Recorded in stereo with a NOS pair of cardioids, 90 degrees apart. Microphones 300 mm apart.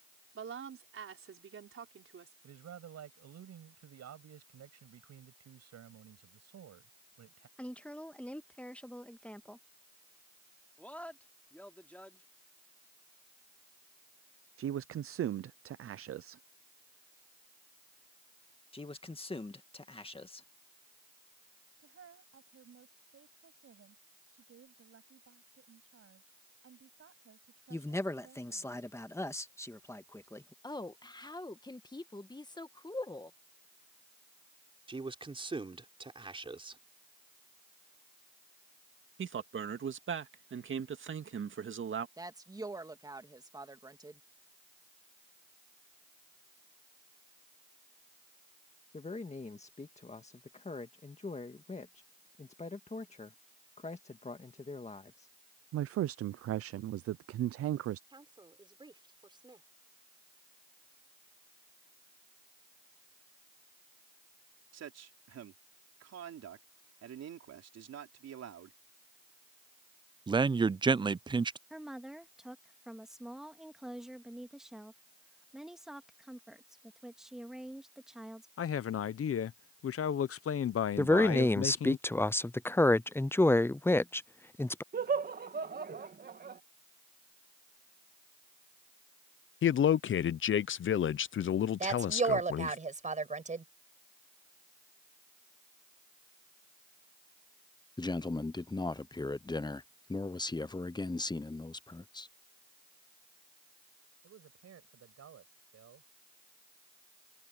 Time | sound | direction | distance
0.3 | a woman speaking | 45° right | ?
2.4 | a man speaking | 60° right | ?
7.6 | a woman speaking | 5° left | ?
10.8 | a man speaking | 5° left | ?
14.6 | a man speaking | 50° right | ?
18.7 | a man speaking | 20° left | ?
21.8 | a woman speaking | 50° right | ?
27.7 | a man speaking | 10° left | ?
30.6 | a woman speaking | 15° left | ?
34.9 | a man speaking | 20° right | ?
39.2 | a man speaking | 45° right | ?
42.2 | a woman speaking | 15° right | ?
48.9 | a man speaking | 25° left | ?
55.7 | a woman speaking | 55° right | ?
58.1 | a woman speaking | 15° right | ?
64.7 | a man speaking | 60° right | ?
70.3 | a man speaking | 15° right | ?
71.7 | a woman speaking | straight ahead | ?
78.6 | a man speaking | 50° left | ?
81.0 | a man speaking | 10° left | ?
84.9 | laughter | 30° right | ?
89.6 | a man speaking | 45° left | ?
91.8 | a woman speaking | 25° right | ?
98.0 | a man speaking | 15° left | ?
104.2 | a man speaking | 55° right | ?